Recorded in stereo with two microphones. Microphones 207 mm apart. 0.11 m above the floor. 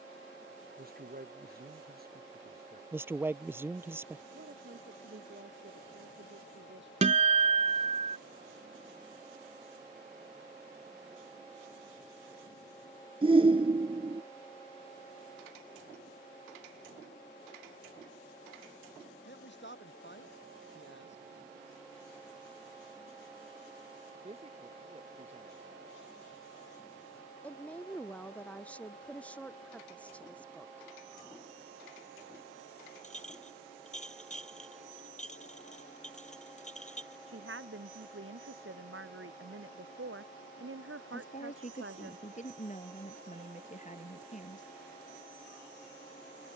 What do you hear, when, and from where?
0.8 s a man speaking: 45° right (ahead or behind)
2.9 s a man speaking: 10° right (ahead or behind)
4.3 s a woman speaking: 65° right (ahead or behind)
7.0 s a guitar: 35° right (ahead or behind)
13.2 s a shout: 25° right (ahead or behind)
19.2 s a man speaking: 60° left (ahead or behind)
24.2 s a man speaking: 30° right (ahead or behind)
27.4 s a woman speaking: 5° left (ahead or behind)
33.0 s a clink: 35° left (ahead or behind)
37.3 s a woman speaking: 80° right
41.1 s a woman speaking: 35° left (ahead or behind)